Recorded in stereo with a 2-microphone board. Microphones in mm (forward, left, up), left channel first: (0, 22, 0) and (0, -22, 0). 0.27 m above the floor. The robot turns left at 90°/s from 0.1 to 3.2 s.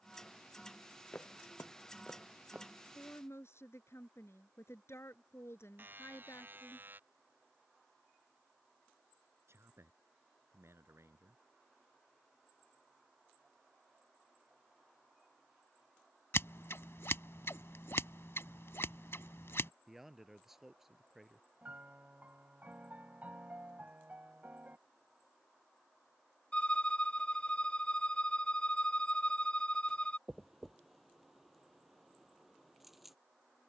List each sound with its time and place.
1.1 s footsteps: 45° left (ahead or behind); by 2.7 s 50° right (ahead or behind)
3.0 s a woman speaking: 70° left (ahead or behind)
5.8 s a buzzer: 45° right (ahead or behind)
9.5 s a man speaking: 70° right (ahead or behind)
16.3 s scissors: 70° left (ahead or behind)
19.9 s a man speaking: 5° right (ahead or behind)
21.6 s a piano: 35° right (ahead or behind)
26.5 s a violin: 25° left (ahead or behind)
30.3 s a dropped coin: 5° right (ahead or behind)